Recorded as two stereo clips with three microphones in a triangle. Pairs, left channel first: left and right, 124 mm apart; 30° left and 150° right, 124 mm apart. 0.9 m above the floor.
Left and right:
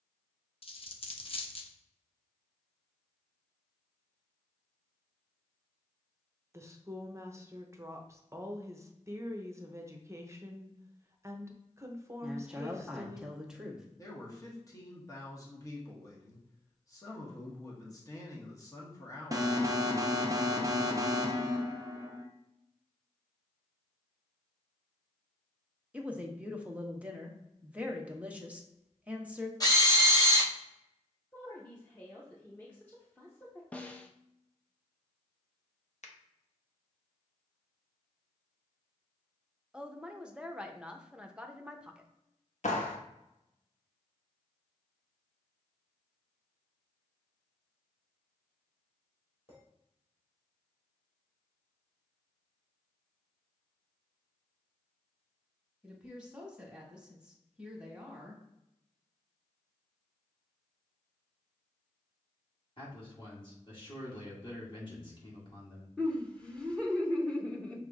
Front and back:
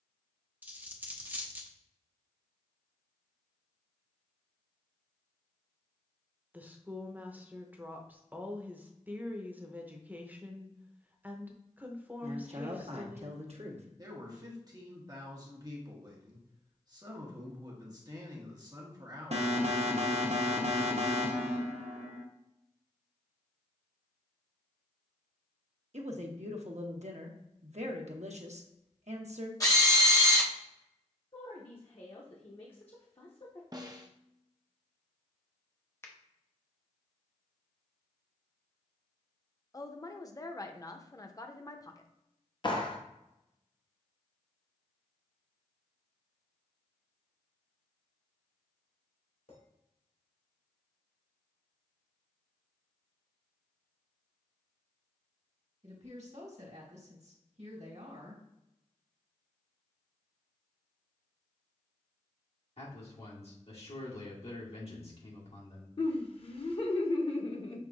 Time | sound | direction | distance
0.6 | a dropped coin | 135° left | 0.6 m
6.5 | a woman speaking | 95° right | 0.7 m
12.2 | a woman speaking | 175° right | 1.1 m
14.0 | a man speaking | 155° left | 1.2 m
19.3 | an alarm | 150° right | 0.7 m
25.9 | a woman speaking | 170° right | 0.8 m
29.6 | a drill | 65° left | 0.8 m
31.3 | a woman speaking | 20° left | 0.8 m
33.7 | a snare drum | 165° left | 0.6 m
36.0 | a finger snap | 95° left | 0.8 m
39.7 | a woman speaking | 10° right | 0.6 m
42.6 | a clap | 80° left | 0.7 m
49.5 | a clink | 50° left | 2.5 m
55.8 | a woman speaking | 170° right | 1.6 m
62.8 | a man speaking | 50° left | 1.9 m
66.0 | laughter | 15° left | 0.7 m